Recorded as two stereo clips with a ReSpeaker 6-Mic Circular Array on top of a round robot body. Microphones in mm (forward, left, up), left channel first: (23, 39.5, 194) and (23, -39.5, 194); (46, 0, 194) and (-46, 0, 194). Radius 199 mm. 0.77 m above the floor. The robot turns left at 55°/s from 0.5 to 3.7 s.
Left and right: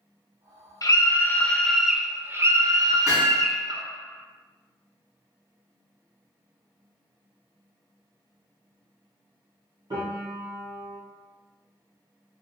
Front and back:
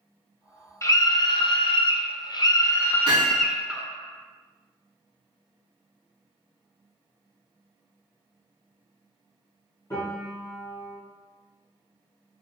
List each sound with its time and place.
0.8 s a scream: 55° left, 0.6 m; by 3.8 s 105° right, 0.6 m
3.1 s hammering: 140° right, 0.7 m; by 3.4 s 160° right, 0.7 m
9.9 s a piano: 60° right, 0.7 m